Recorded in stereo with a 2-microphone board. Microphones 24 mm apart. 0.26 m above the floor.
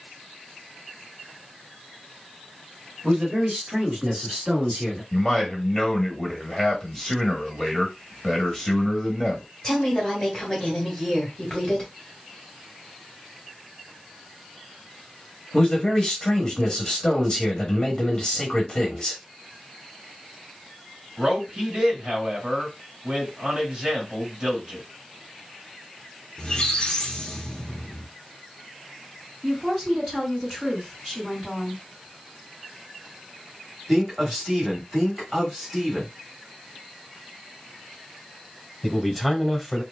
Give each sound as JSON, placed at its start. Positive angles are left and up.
{"t": 3.0, "sound": "a man speaking", "side_deg": -45, "distance_m": 1.2}
{"t": 5.1, "sound": "a man speaking", "side_deg": 15, "distance_m": 1.1}
{"t": 9.6, "sound": "a woman speaking", "side_deg": 15, "distance_m": 1.7}
{"t": 15.5, "sound": "a man speaking", "side_deg": 20, "distance_m": 1.0}
{"t": 21.2, "sound": "a man speaking", "side_deg": -40, "distance_m": 2.0}
{"t": 26.4, "sound": "a squeak", "side_deg": 25, "distance_m": 0.9}
{"t": 29.4, "sound": "a woman speaking", "side_deg": -20, "distance_m": 2.0}
{"t": 33.9, "sound": "a man speaking", "side_deg": -10, "distance_m": 1.4}
{"t": 38.8, "sound": "a man speaking", "side_deg": 0, "distance_m": 1.2}